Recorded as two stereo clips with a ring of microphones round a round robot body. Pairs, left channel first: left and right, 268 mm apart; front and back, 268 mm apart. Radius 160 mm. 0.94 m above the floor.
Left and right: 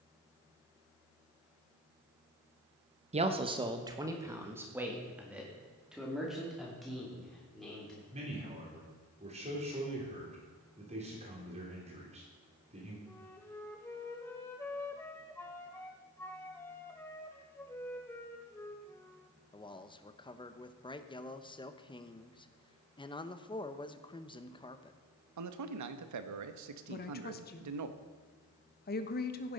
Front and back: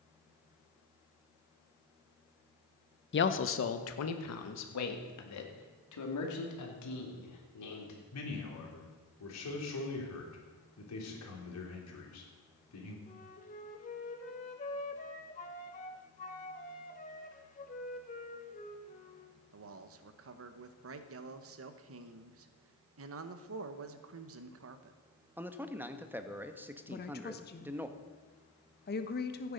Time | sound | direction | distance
3.1 | a man speaking | 30° right | 1.0 m
8.1 | a man speaking | 20° right | 3.5 m
13.1 | a flute | 20° left | 0.7 m
19.5 | a man speaking | 160° left | 1.0 m
25.4 | a man speaking | 95° right | 1.2 m
26.9 | a woman speaking | 45° left | 1.0 m